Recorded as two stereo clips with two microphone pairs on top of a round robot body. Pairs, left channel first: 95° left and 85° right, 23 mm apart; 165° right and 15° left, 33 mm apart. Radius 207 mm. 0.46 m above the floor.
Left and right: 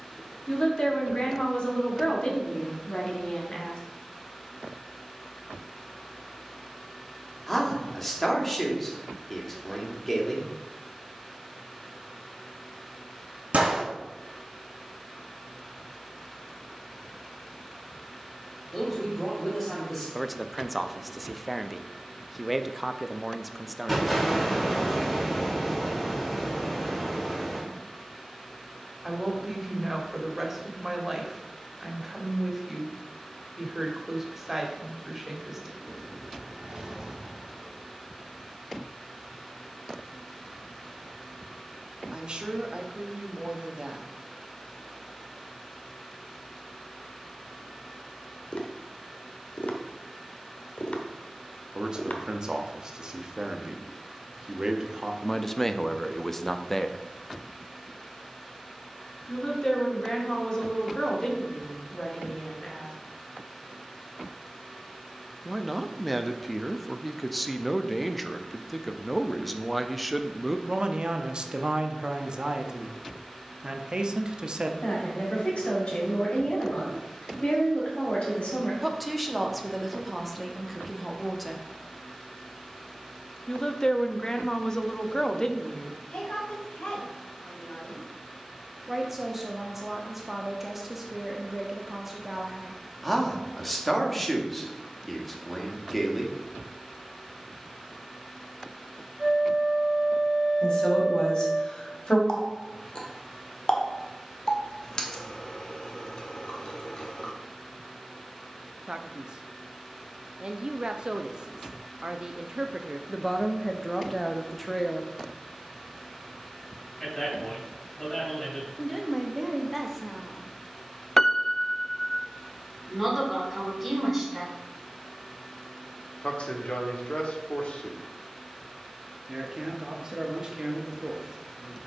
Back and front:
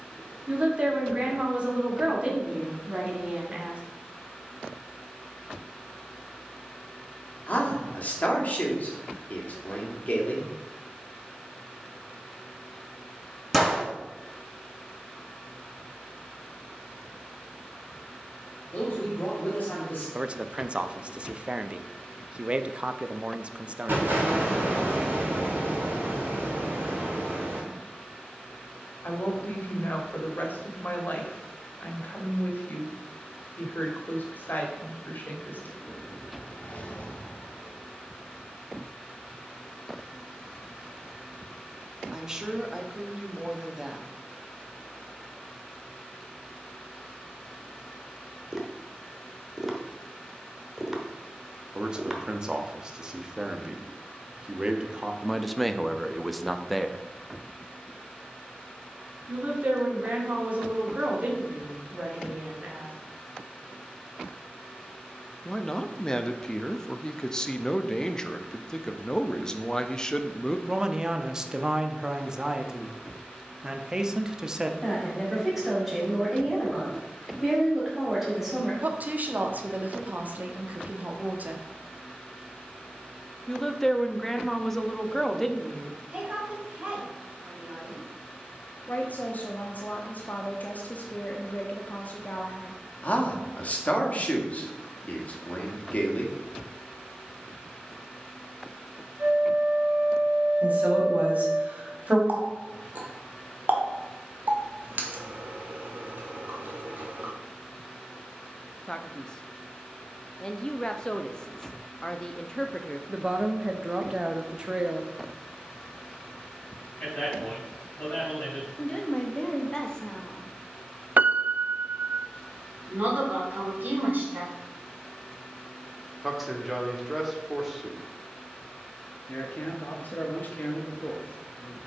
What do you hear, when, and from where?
0.5 s a woman speaking: 65° left, 2.5 m
7.5 s a man speaking: 160° left, 2.5 m
13.5 s a gunshot: 70° right, 2 m
18.7 s a man speaking: 155° left, 2 m
20.1 s a man speaking: 10° left, 0.8 m
23.9 s an explosion: 5° left, 3 m
29.0 s a woman speaking: 170° right, 1.9 m
35.8 s a whoosh: 145° right, 1.7 m
42.1 s a woman speaking: 50° right, 1.3 m
48.5 s tapping: 100° left, 1.1 m
51.8 s a man speaking: 40° right, 1.1 m
55.2 s a man speaking: 110° left, 0.9 m
59.3 s a woman speaking: 45° left, 2 m
65.5 s a man speaking: 160° left, 0.8 m
70.7 s a man speaking: 45° right, 0.9 m
74.8 s a woman speaking: 105° left, 4 m
78.8 s a woman speaking: 5° left, 1.3 m
83.5 s a woman speaking: 120° left, 1.1 m
86.1 s a woman speaking: 85° left, 2.5 m
88.9 s a woman speaking: 175° right, 1.1 m
93.0 s a man speaking: 170° left, 2 m
99.2 s a flute: 5° right, 1.4 m
100.6 s a woman speaking: 50° left, 2.5 m
102.3 s a running tap: 45° left, 1.5 m
108.9 s a man speaking: 110° right, 0.8 m
113.1 s a woman speaking: 20° left, 0.9 m
117.0 s a man speaking: 155° left, 3.5 m
118.8 s a woman speaking: 160° left, 1.3 m
121.2 s a piano: 30° left, 0.6 m
122.9 s a woman speaking: 5° left, 2.5 m
126.2 s a man speaking: 105° left, 1.5 m
129.3 s a man speaking: 150° right, 1.2 m